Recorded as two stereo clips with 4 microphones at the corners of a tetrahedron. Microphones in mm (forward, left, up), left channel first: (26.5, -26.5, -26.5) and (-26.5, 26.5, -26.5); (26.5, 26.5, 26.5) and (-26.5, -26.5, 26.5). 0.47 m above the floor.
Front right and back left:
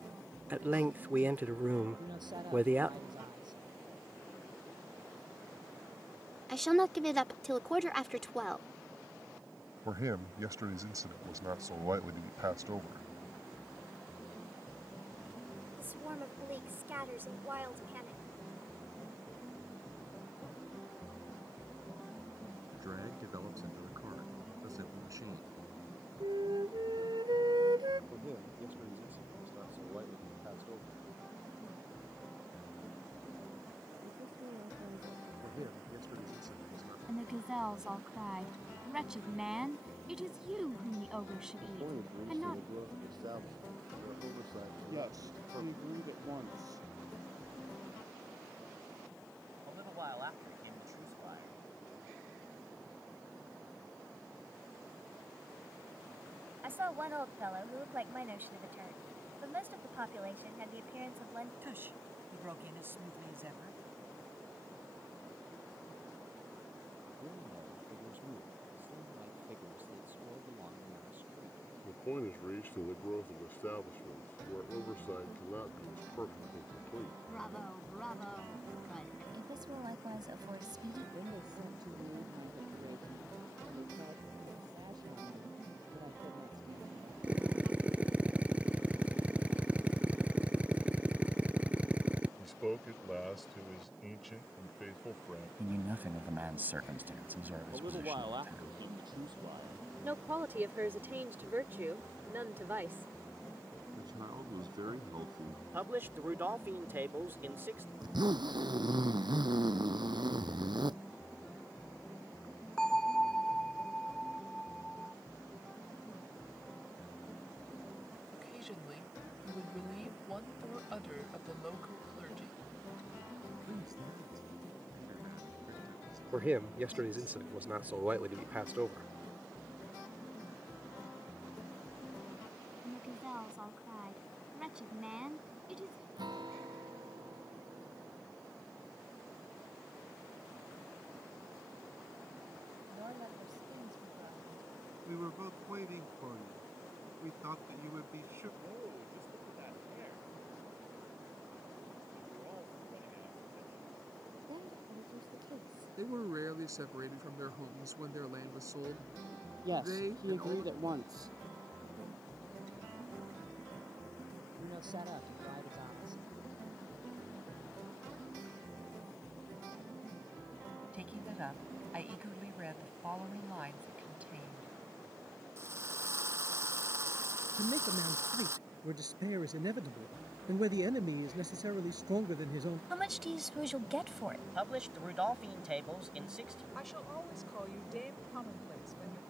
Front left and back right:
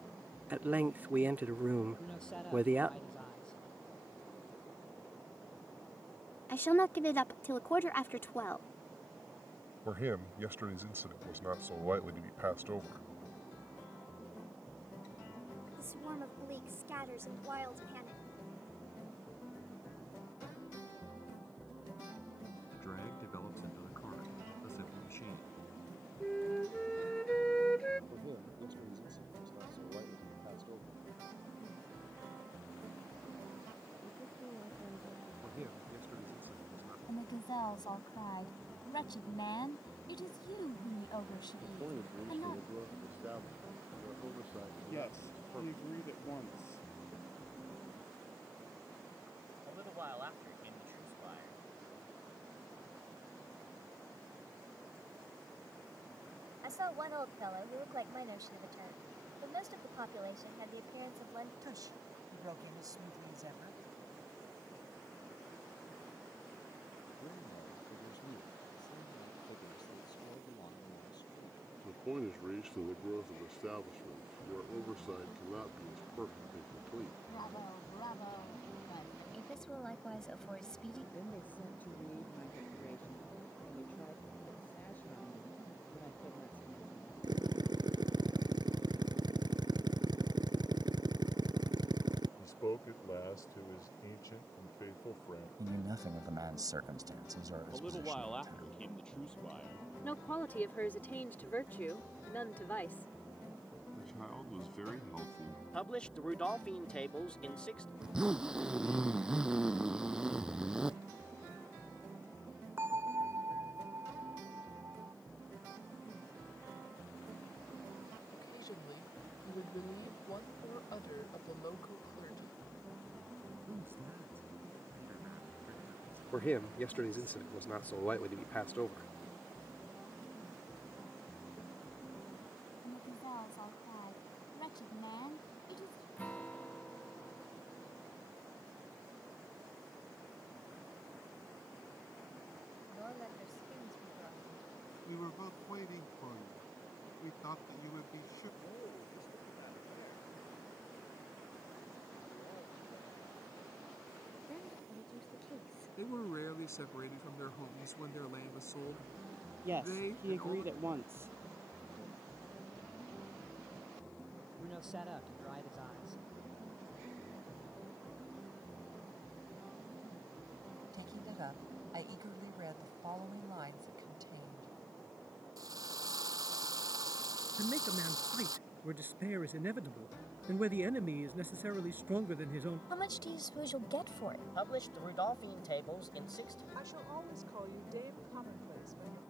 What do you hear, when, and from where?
0.5 s a man speaking: 175° left
2.0 s a man speaking: 125° left
6.5 s a woman speaking: 35° left
9.8 s a man speaking: 170° left
15.8 s a woman speaking: 175° right
22.7 s a man speaking: 95° left
26.2 s a flute: 125° left
28.1 s a man speaking: 160° right
34.0 s a woman speaking: 125° left
35.4 s a man speaking: 160° left
37.1 s a woman speaking: 55° left
41.6 s a man speaking: 155° left
44.9 s a man speaking: 95° left
49.7 s a man speaking: 170° left
56.6 s a woman speaking: 165° right
61.6 s a man speaking: 165° right
67.2 s a man speaking: 70° left
71.8 s a man speaking: 60° right
77.3 s a woman speaking: 35° left
79.3 s a woman speaking: 125° left
81.1 s a woman speaking: 110° left
87.2 s a drill: 155° right
92.4 s a man speaking: 45° left
95.6 s a man speaking: 160° right
97.7 s a man speaking: 125° left
100.0 s a woman speaking: 95° left
103.9 s a man speaking: 130° left
105.7 s a man speaking: 110° left
108.0 s a zipper: 145° left
112.8 s a bell: 115° right
118.3 s a woman speaking: 45° left
123.7 s a man speaking: 165° left
126.3 s a man speaking: 90° left
132.8 s a woman speaking: 55° left
136.2 s a guitar: 115° left
142.9 s a woman speaking: 135° left
145.1 s a man speaking: 80° left
148.6 s a man speaking: 75° left
154.5 s a woman speaking: 125° left
156.0 s a man speaking: 95° left
159.6 s a man speaking: 165° left
164.6 s a man speaking: 140° left
170.9 s a woman speaking: 155° right
175.6 s a drill: 170° right
177.6 s a man speaking: 160° left
182.9 s a woman speaking: 50° left
184.6 s a man speaking: 55° left
186.8 s a woman speaking: 130° right